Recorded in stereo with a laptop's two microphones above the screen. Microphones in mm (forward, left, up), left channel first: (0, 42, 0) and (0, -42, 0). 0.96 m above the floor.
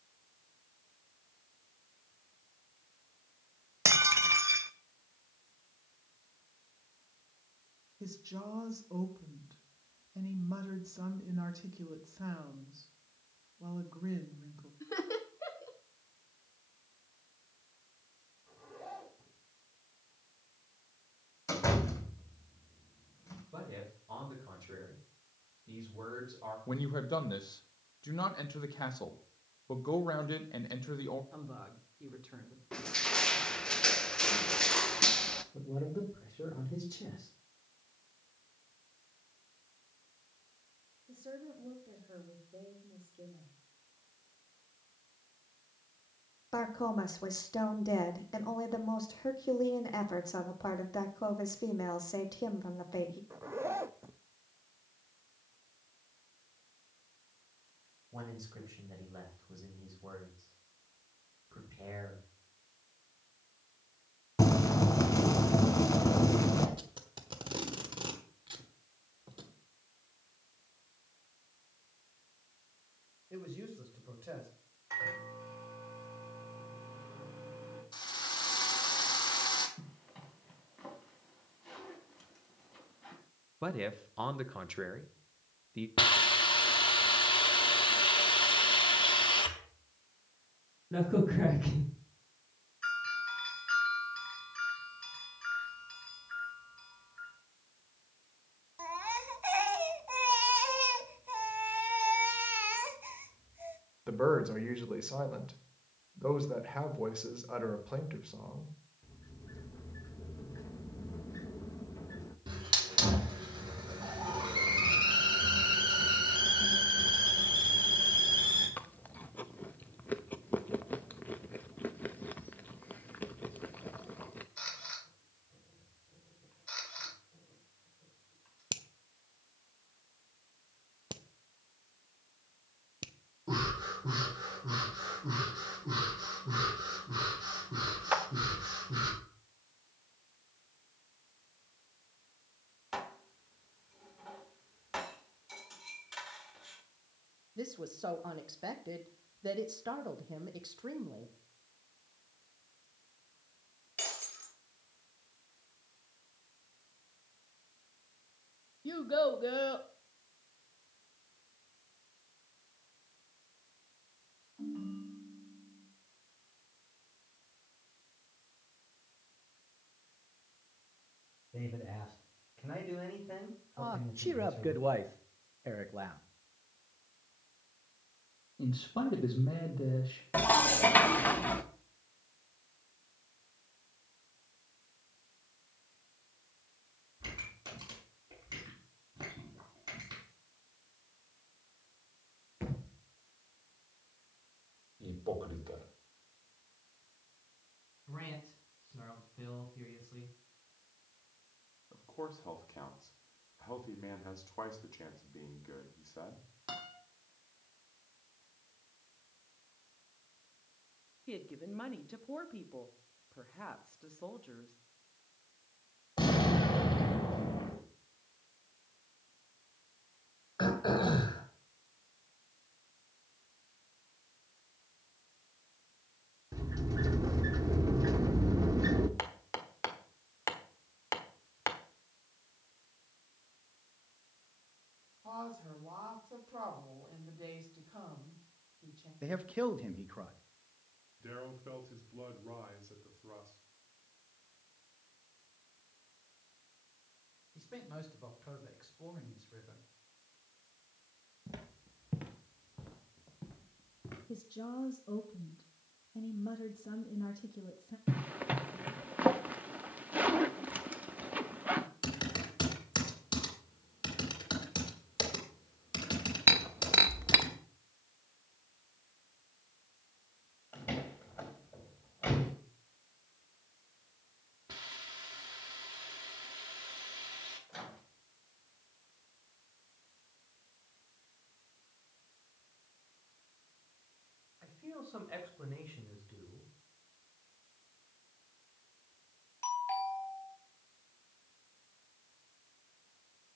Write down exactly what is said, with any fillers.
His jaws opened, and he muttered some inarticulate sounds, while a grin wrinkled. But if, on the contrary, these words are... When you have done this, do not enter the castle, but go round it and enter the... Humbug, he returned with... But what of the pressure on his chest? The servant looked at her with vague misgiving. Barcomas was stone dead, and only the most Herculean efforts on the part of Darkova's females saved him from the fate he... One inscription that he left was in these words. Prepare. It was useless to protest. But if, on the contrary, the... Knuckle cracking. The birds are usually silent. Those that have voices utter a plaintive song. This was so unexpected that it startled him extremely. You go, girl. David asked, "Can I do anything?" Ah, cheer up, good wife. Eric laughed. In spite of his mad dash... Hipócrita. Grant, snarled Phil furiously. Of course health counts. A healthy man has twice the chance of being good, he said. He had given money to poor people, perhaps to soldiers. Cause her lots of trouble in the days to come, he checked. They have killed him, he cried. Darrow felt his blood rise at the thrust. He spent most of October exploring this river. His jaws opened, and he muttered some inarticulate sound. I feel some explanation is due.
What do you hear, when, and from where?
3.9 s dishes clattering: 30° right (ahead or behind), 0.5 m
8.0 s a woman speaking: 45° right (ahead or behind), 1.4 m
14.8 s laughter: 40° left (ahead or behind), 1.9 m
18.5 s a zipper: 10° left (ahead or behind), 7 m
21.5 s a door slam: 40° left (ahead or behind), 3 m
23.5 s a man speaking: 50° right (ahead or behind), 4.5 m
26.7 s a man speaking: 55° left (ahead or behind), 1.1 m
31.3 s a woman speaking: 15° right (ahead or behind), 2.5 m
32.7 s crushing: 10° left (ahead or behind), 0.8 m
35.5 s a man speaking: 25° left (ahead or behind), 2.5 m
41.1 s a woman speaking: 80° right, 3 m
46.5 s a woman speaking: 50° left (ahead or behind), 1.8 m
53.3 s a zipper: 30° right (ahead or behind), 0.5 m
58.1 s a man speaking: 45° right (ahead or behind), 5 m
64.4 s boiling: 45° left (ahead or behind), 1.3 m
66.8 s tape being pulled: 75° right (ahead or behind), 1.3 m
73.3 s a man speaking: 25° right (ahead or behind), 4.5 m
74.9 s a microwave: 40° right (ahead or behind), 3.5 m
77.9 s a drill: 65° left (ahead or behind), 1.7 m
79.8 s a zipper: 5° left (ahead or behind), 4 m
83.6 s a man speaking: 10° right (ahead or behind), 0.7 m
86.0 s a hiss: 80° left, 1.0 m
90.9 s a crack: 10° right (ahead or behind), 4.5 m
92.8 s a doorbell: 10° left (ahead or behind), 6.5 m
98.8 s a baby crying: 20° right (ahead or behind), 0.9 m
104.1 s a man speaking: 10° right (ahead or behind), 1.1 m
109.0 s a sliding door: 35° left (ahead or behind), 0.6 m
112.5 s a hiss: 65° right (ahead or behind), 2.5 m
118.8 s chewing: 20° left (ahead or behind), 0.7 m
124.6 s a camera shutter: 10° left (ahead or behind), 5.5 m
128.7 s a finger snap: 60° right (ahead or behind), 0.5 m
133.5 s breathing: 50° right (ahead or behind), 4 m
138.1 s a clap: 20° right (ahead or behind), 1.4 m
142.9 s dishes clattering: 5° right (ahead or behind), 1.0 m
147.6 s a woman speaking: 55° right (ahead or behind), 1.3 m
154.0 s breaking glass: 20° left (ahead or behind), 4 m
158.8 s a child speaking: 60° left (ahead or behind), 0.8 m
164.6 s a ringtone: 10° right (ahead or behind), 5 m
171.5 s a man speaking: 10° left (ahead or behind), 6 m
173.8 s a man speaking: 35° right (ahead or behind), 0.7 m
178.6 s a man speaking: 65° left (ahead or behind), 1.8 m
180.3 s dishes clattering: 20° left (ahead or behind), 0.5 m
187.2 s a pop: 55° right (ahead or behind), 5 m
192.6 s a thud: 25° right (ahead or behind), 6 m
195.0 s a man speaking: 80° right, 2 m
198.1 s a man speaking: 25° left (ahead or behind), 4 m
201.9 s a man speaking: 45° left (ahead or behind), 2 m
206.7 s a guitar: 75° right (ahead or behind), 2.5 m
211.3 s a woman speaking: 10° left (ahead or behind), 1.4 m
216.2 s an explosion: 65° left (ahead or behind), 1.9 m
220.6 s throat clearing: 70° left (ahead or behind), 2.5 m
226.5 s a sliding door: 45° right (ahead or behind), 0.6 m
229.2 s hammering: 35° left (ahead or behind), 1.3 m
235.2 s a woman speaking: 60° right (ahead or behind), 4 m
239.2 s a man speaking: 15° right (ahead or behind), 0.7 m
241.2 s a man speaking: 30° right (ahead or behind), 2.5 m
247.6 s a man speaking: 5° right (ahead or behind), 4.5 m
251.5 s footsteps: 50° right (ahead or behind), 1.4 m; by 254.2 s 25° left (ahead or behind), 3.5 m
254.3 s a woman speaking: 60° left (ahead or behind), 1.0 m
258.1 s a zipper: 20° right (ahead or behind), 0.5 m
262.0 s typing on a keyboard: 70° left (ahead or behind), 2 m
266.5 s breaking glass: 30° right (ahead or behind), 0.7 m
270.7 s a door slam: 25° left (ahead or behind), 4 m
274.7 s a hiss: 60° right (ahead or behind), 1.6 m
277.7 s a microwave: centre (ahead or behind), 6 m
284.6 s a man speaking: 20° right (ahead or behind), 4.5 m
289.6 s a doorbell: 30° left (ahead or behind), 3.5 m